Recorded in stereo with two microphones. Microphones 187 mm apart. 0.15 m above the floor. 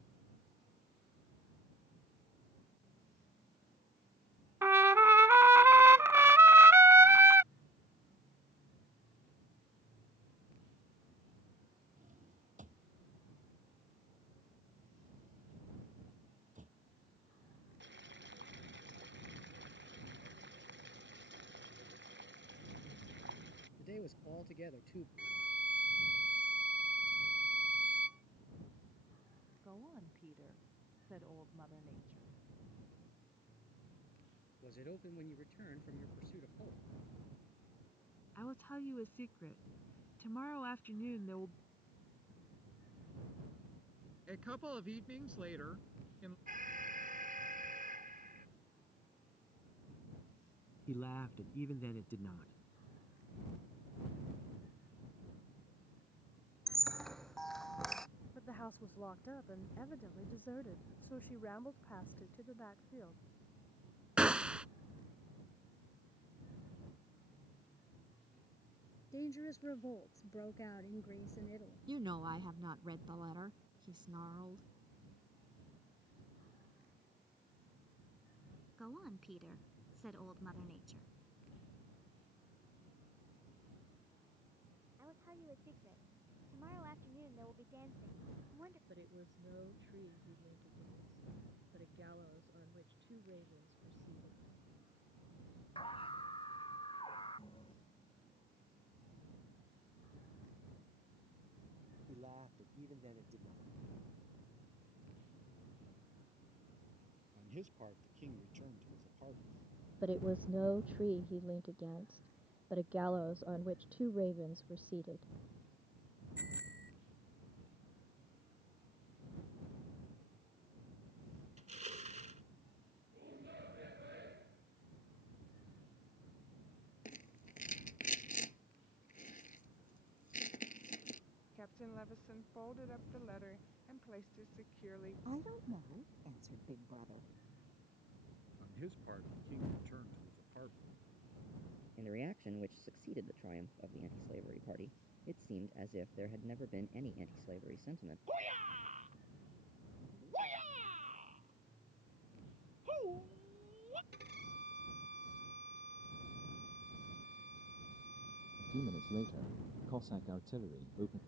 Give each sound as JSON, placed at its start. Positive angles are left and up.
{"t": 4.6, "sound": "a trumpet", "side_deg": -15}
{"t": 12.0, "sound": "a drawer", "side_deg": -45}
{"t": 17.8, "sound": "boiling", "side_deg": -75}
{"t": 23.8, "sound": "a man speaking", "side_deg": 55}
{"t": 25.2, "sound": "a violin", "side_deg": -5}
{"t": 29.6, "sound": "a woman speaking", "side_deg": -10}
{"t": 34.6, "sound": "a man speaking", "side_deg": 55}
{"t": 38.4, "sound": "a woman speaking", "side_deg": 10}
{"t": 44.3, "sound": "a woman speaking", "side_deg": -5}
{"t": 46.5, "sound": "an alarm", "side_deg": -45}
{"t": 50.9, "sound": "a man speaking", "side_deg": 10}
{"t": 56.7, "sound": "a squeak", "side_deg": 0}
{"t": 58.3, "sound": "a woman speaking", "side_deg": 10}
{"t": 64.2, "sound": "a gunshot", "side_deg": -5}
{"t": 69.1, "sound": "a woman speaking", "side_deg": 15}
{"t": 71.9, "sound": "a woman speaking", "side_deg": -25}
{"t": 78.8, "sound": "a woman speaking", "side_deg": 0}
{"t": 85.0, "sound": "a woman speaking", "side_deg": -15}
{"t": 88.9, "sound": "a woman speaking", "side_deg": -75}
{"t": 95.8, "sound": "a scream", "side_deg": 30}
{"t": 102.1, "sound": "a man speaking", "side_deg": -35}
{"t": 107.3, "sound": "a man speaking", "side_deg": -40}
{"t": 110.0, "sound": "a woman speaking", "side_deg": -10}
{"t": 116.4, "sound": "a bicycle bell", "side_deg": -60}
{"t": 121.6, "sound": "crushing", "side_deg": -40}
{"t": 123.1, "sound": "a shout", "side_deg": -65}
{"t": 127.0, "sound": "a rattle", "side_deg": 45}
{"t": 131.6, "sound": "a woman speaking", "side_deg": 5}
{"t": 135.2, "sound": "a woman speaking", "side_deg": -35}
{"t": 138.6, "sound": "a man speaking", "side_deg": -80}
{"t": 142.0, "sound": "a man speaking", "side_deg": -45}
{"t": 148.3, "sound": "a shout", "side_deg": -40}
{"t": 154.1, "sound": "a violin", "side_deg": -60}
{"t": 158.6, "sound": "a man speaking", "side_deg": -20}